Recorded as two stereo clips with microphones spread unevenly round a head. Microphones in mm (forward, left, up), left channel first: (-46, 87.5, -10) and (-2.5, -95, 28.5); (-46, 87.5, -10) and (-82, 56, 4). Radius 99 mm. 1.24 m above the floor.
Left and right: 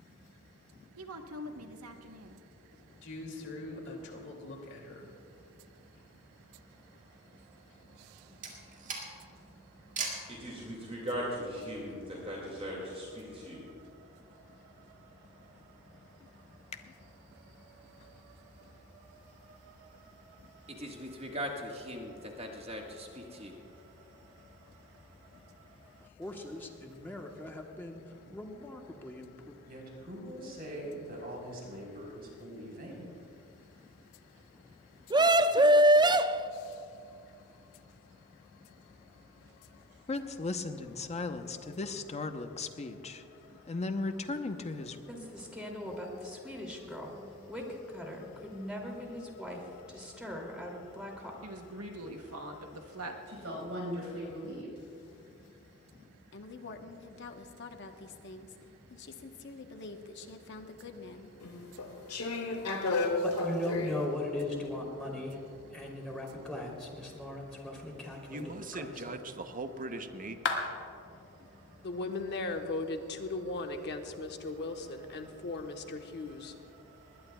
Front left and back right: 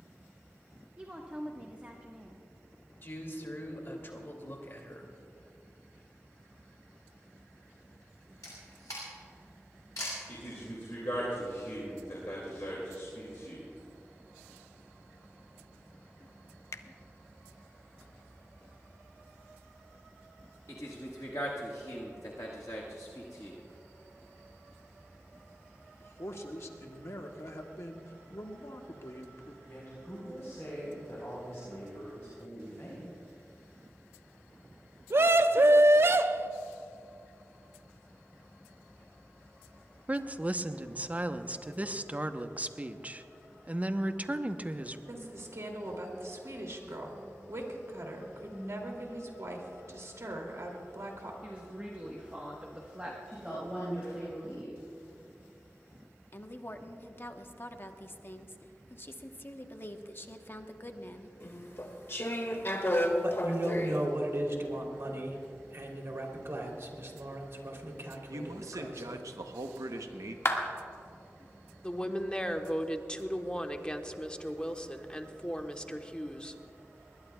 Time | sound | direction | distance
1.0 | a woman speaking | 55° right | 1.2 m
3.0 | a man speaking | 75° left | 2.5 m
8.4 | a camera shutter | 25° right | 2.5 m
10.3 | a man speaking | 10° right | 2.5 m
16.7 | a finger snap | 45° left | 0.5 m
20.7 | a man speaking | 15° right | 1.6 m
26.0 | a man speaking | 25° left | 1.1 m
29.6 | a woman speaking | 25° right | 4 m
35.1 | a scream | 145° right | 0.6 m
40.1 | a woman speaking | 155° left | 0.9 m
45.1 | a woman speaking | 165° right | 2.5 m
51.4 | a woman speaking | 55° right | 1.1 m
53.3 | a woman speaking | 55° right | 5 m
56.3 | a woman speaking | 75° left | 1.1 m
61.4 | chewing | 85° left | 1.8 m
63.2 | a man speaking | 170° right | 3.5 m
68.3 | a man speaking | 125° right | 0.9 m
70.5 | a clap | 70° left | 1.9 m
71.8 | a woman speaking | 100° left | 1.2 m